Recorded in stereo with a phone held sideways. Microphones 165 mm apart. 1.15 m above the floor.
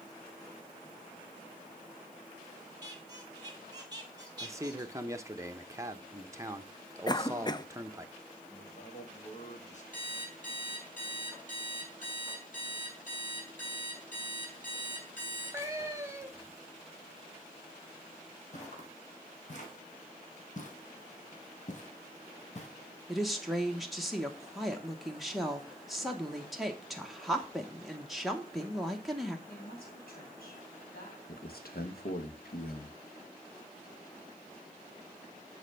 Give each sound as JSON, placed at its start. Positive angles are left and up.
{"t": 2.8, "sound": "a squeak", "side_deg": -25, "distance_m": 1.2}
{"t": 4.4, "sound": "a man speaking", "side_deg": -20, "distance_m": 0.8}
{"t": 7.1, "sound": "a cough", "side_deg": 25, "distance_m": 0.6}
{"t": 8.5, "sound": "a man speaking", "side_deg": 50, "distance_m": 2.0}
{"t": 9.9, "sound": "an alarm clock", "side_deg": 60, "distance_m": 4.0}
{"t": 15.2, "sound": "a cat meowing", "side_deg": -20, "distance_m": 1.0}
{"t": 18.5, "sound": "footsteps", "side_deg": 50, "distance_m": 3.0}
{"t": 23.1, "sound": "a woman speaking", "side_deg": 0, "distance_m": 0.9}
{"t": 29.5, "sound": "a woman speaking", "side_deg": 85, "distance_m": 3.0}
{"t": 31.3, "sound": "a man speaking", "side_deg": 85, "distance_m": 1.3}